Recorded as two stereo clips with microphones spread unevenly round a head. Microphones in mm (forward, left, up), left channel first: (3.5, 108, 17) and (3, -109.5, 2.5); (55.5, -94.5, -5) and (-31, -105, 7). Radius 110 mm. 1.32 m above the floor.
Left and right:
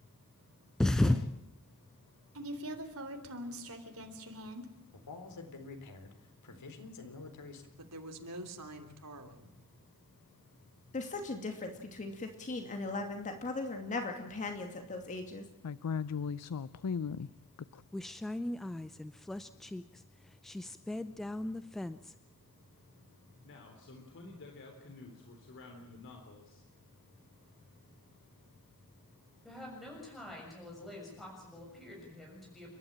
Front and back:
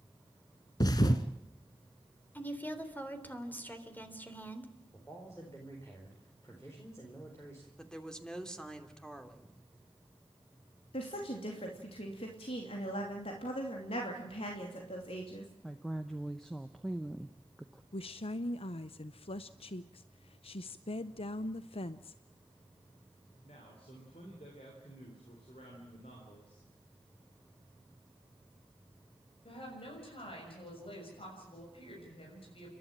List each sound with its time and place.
0.8 s a thud: 10° left, 1.5 m
2.4 s a woman speaking: 65° right, 4 m
4.9 s a man speaking: 85° left, 4 m
7.8 s a woman speaking: 75° right, 3 m
10.9 s a woman speaking: 30° left, 2.5 m
15.6 s a woman speaking: 100° left, 0.6 m
17.9 s a woman speaking: straight ahead, 0.6 m
23.4 s a man speaking: 55° left, 3.5 m
29.4 s a woman speaking: straight ahead, 7 m